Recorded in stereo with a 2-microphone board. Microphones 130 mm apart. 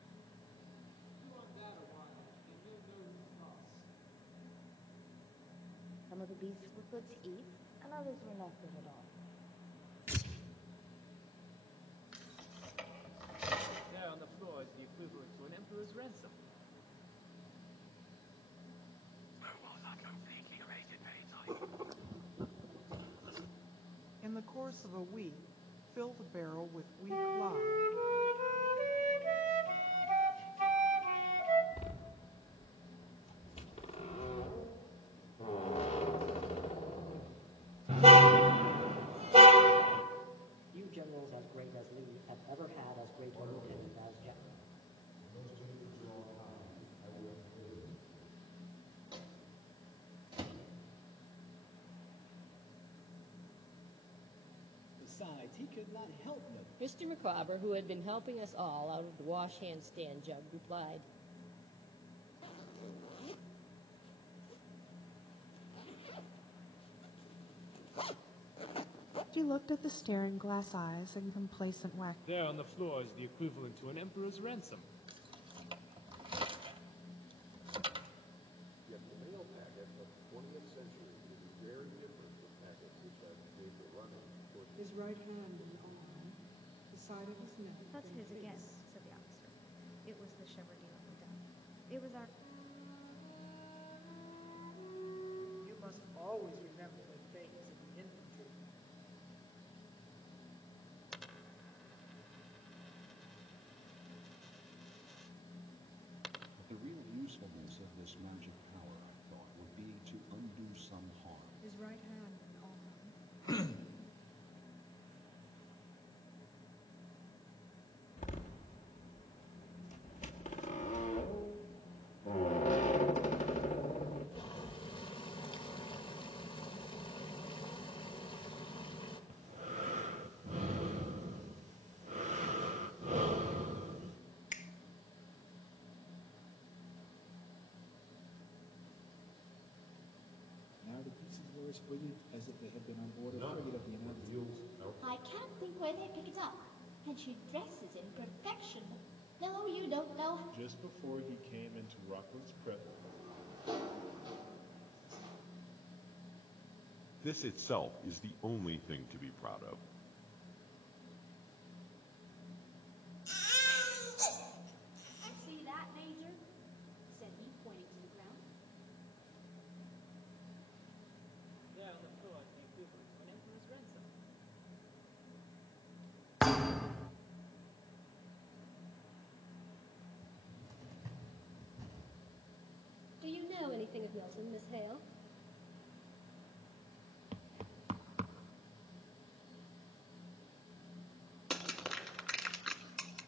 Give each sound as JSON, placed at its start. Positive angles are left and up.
{"t": 1.2, "sound": "a woman speaking", "side_deg": 50, "distance_m": 4.5}
{"t": 6.1, "sound": "a woman speaking", "side_deg": 0, "distance_m": 1.4}
{"t": 10.1, "sound": "tearing paper", "side_deg": -15, "distance_m": 3.0}
{"t": 12.1, "sound": "keys jangling", "side_deg": -10, "distance_m": 4.5}
{"t": 13.9, "sound": "a man speaking", "side_deg": -35, "distance_m": 1.4}
{"t": 19.4, "sound": "whispering", "side_deg": 25, "distance_m": 0.8}
{"t": 21.5, "sound": "writing", "side_deg": -30, "distance_m": 0.6}
{"t": 24.2, "sound": "a woman speaking", "side_deg": -15, "distance_m": 1.0}
{"t": 27.1, "sound": "a flute", "side_deg": -80, "distance_m": 2.5}
{"t": 31.7, "sound": "a door slam", "side_deg": 50, "distance_m": 3.0}
{"t": 37.9, "sound": "a car horn", "side_deg": -55, "distance_m": 2.5}
{"t": 40.7, "sound": "a man speaking", "side_deg": -65, "distance_m": 3.0}
{"t": 43.3, "sound": "a man speaking", "side_deg": 35, "distance_m": 7.0}
{"t": 49.1, "sound": "a microwave", "side_deg": -40, "distance_m": 2.0}
{"t": 55.0, "sound": "a man speaking", "side_deg": 65, "distance_m": 1.8}
{"t": 56.8, "sound": "a woman speaking", "side_deg": -55, "distance_m": 0.6}
{"t": 62.4, "sound": "a zipper", "side_deg": 45, "distance_m": 0.8}
{"t": 69.3, "sound": "a woman speaking", "side_deg": 35, "distance_m": 0.5}
{"t": 72.3, "sound": "a man speaking", "side_deg": 55, "distance_m": 0.8}
{"t": 75.1, "sound": "keys jangling", "side_deg": -40, "distance_m": 1.0}
{"t": 78.9, "sound": "a man speaking", "side_deg": -45, "distance_m": 3.5}
{"t": 84.8, "sound": "a woman speaking", "side_deg": -65, "distance_m": 3.5}
{"t": 87.9, "sound": "a woman speaking", "side_deg": 0, "distance_m": 1.5}
{"t": 92.4, "sound": "a flute", "side_deg": 45, "distance_m": 4.0}
{"t": 95.6, "sound": "a woman speaking", "side_deg": -10, "distance_m": 2.5}
{"t": 101.1, "sound": "a dropped coin", "side_deg": 0, "distance_m": 1.1}
{"t": 106.6, "sound": "a man speaking", "side_deg": -60, "distance_m": 1.6}
{"t": 111.6, "sound": "a woman speaking", "side_deg": 5, "distance_m": 2.0}
{"t": 113.5, "sound": "throat clearing", "side_deg": 30, "distance_m": 0.6}
{"t": 118.2, "sound": "a door slam", "side_deg": 75, "distance_m": 1.4}
{"t": 124.3, "sound": "boiling", "side_deg": 40, "distance_m": 1.4}
{"t": 129.3, "sound": "breathing", "side_deg": -65, "distance_m": 1.2}
{"t": 134.5, "sound": "a finger snap", "side_deg": 75, "distance_m": 0.9}
{"t": 140.8, "sound": "a man speaking", "side_deg": 40, "distance_m": 2.0}
{"t": 143.3, "sound": "a man speaking", "side_deg": -40, "distance_m": 5.0}
{"t": 145.0, "sound": "a woman speaking", "side_deg": -45, "distance_m": 2.5}
{"t": 150.5, "sound": "a man speaking", "side_deg": -70, "distance_m": 2.0}
{"t": 152.9, "sound": "a sliding door", "side_deg": -35, "distance_m": 3.5}
{"t": 157.2, "sound": "a man speaking", "side_deg": 15, "distance_m": 0.6}
{"t": 163.3, "sound": "a baby crying", "side_deg": 25, "distance_m": 4.5}
{"t": 165.2, "sound": "a woman speaking", "side_deg": -15, "distance_m": 4.0}
{"t": 171.8, "sound": "a man speaking", "side_deg": -45, "distance_m": 3.0}
{"t": 176.4, "sound": "a thud", "side_deg": 0, "distance_m": 0.6}
{"t": 180.2, "sound": "a cupboard door", "side_deg": -25, "distance_m": 5.5}
{"t": 183.2, "sound": "a woman speaking", "side_deg": -50, "distance_m": 1.5}
{"t": 187.3, "sound": "knocking", "side_deg": -60, "distance_m": 1.0}
{"t": 191.5, "sound": "crushing", "side_deg": 0, "distance_m": 2.5}